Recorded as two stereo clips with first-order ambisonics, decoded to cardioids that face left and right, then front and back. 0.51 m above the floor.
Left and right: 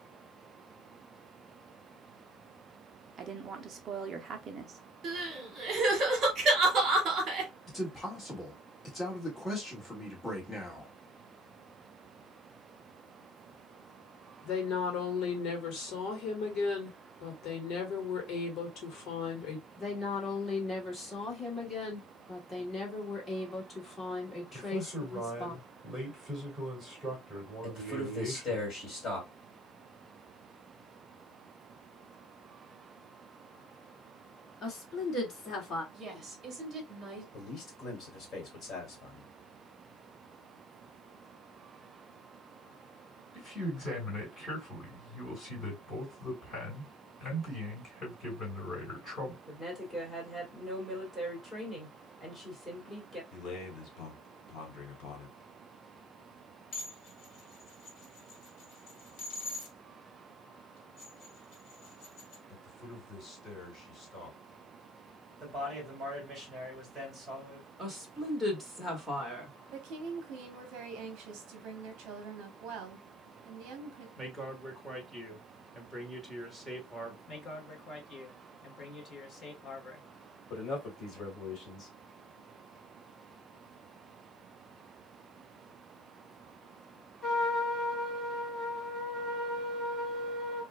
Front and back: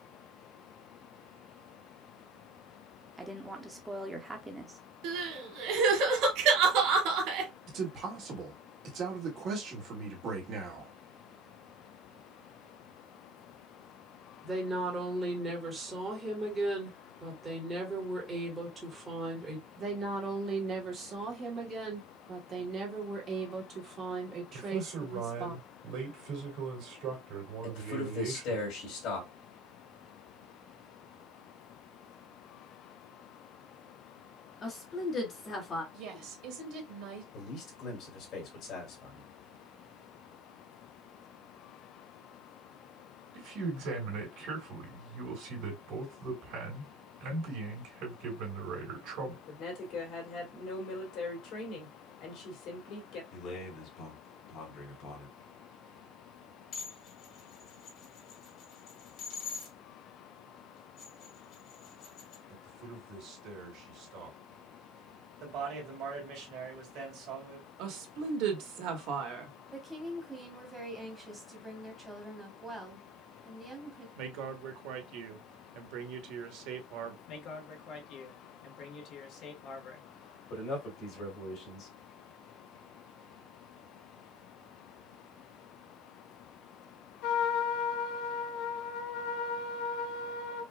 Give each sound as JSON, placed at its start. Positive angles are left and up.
{"t": 3.2, "sound": "a woman speaking", "azimuth_deg": -100, "distance_m": 0.7}
{"t": 5.0, "sound": "crying", "azimuth_deg": -150, "distance_m": 2.0}
{"t": 7.7, "sound": "a man speaking", "azimuth_deg": 165, "distance_m": 1.3}
{"t": 14.4, "sound": "a woman speaking", "azimuth_deg": 105, "distance_m": 1.3}
{"t": 19.8, "sound": "a woman speaking", "azimuth_deg": 155, "distance_m": 1.5}
{"t": 24.5, "sound": "a man speaking", "azimuth_deg": -175, "distance_m": 2.5}
{"t": 27.6, "sound": "a man speaking", "azimuth_deg": 30, "distance_m": 2.5}
{"t": 34.6, "sound": "a woman speaking", "azimuth_deg": 50, "distance_m": 1.4}
{"t": 35.9, "sound": "a woman speaking", "azimuth_deg": -160, "distance_m": 2.0}
{"t": 37.3, "sound": "a man speaking", "azimuth_deg": 40, "distance_m": 1.9}
{"t": 43.3, "sound": "a man speaking", "azimuth_deg": 165, "distance_m": 2.5}
{"t": 49.5, "sound": "a woman speaking", "azimuth_deg": 5, "distance_m": 1.8}
{"t": 53.3, "sound": "a man speaking", "azimuth_deg": 50, "distance_m": 1.9}
{"t": 56.7, "sound": "dishes clattering", "azimuth_deg": 45, "distance_m": 1.8}
{"t": 62.5, "sound": "a man speaking", "azimuth_deg": 155, "distance_m": 2.0}
{"t": 65.4, "sound": "a man speaking", "azimuth_deg": -155, "distance_m": 2.0}
{"t": 67.8, "sound": "a woman speaking", "azimuth_deg": -175, "distance_m": 1.5}
{"t": 69.7, "sound": "a woman speaking", "azimuth_deg": -100, "distance_m": 1.0}
{"t": 74.2, "sound": "a man speaking", "azimuth_deg": -175, "distance_m": 1.2}
{"t": 77.3, "sound": "a man speaking", "azimuth_deg": 30, "distance_m": 1.2}
{"t": 80.5, "sound": "a man speaking", "azimuth_deg": 35, "distance_m": 2.5}
{"t": 87.2, "sound": "a trumpet", "azimuth_deg": 15, "distance_m": 1.6}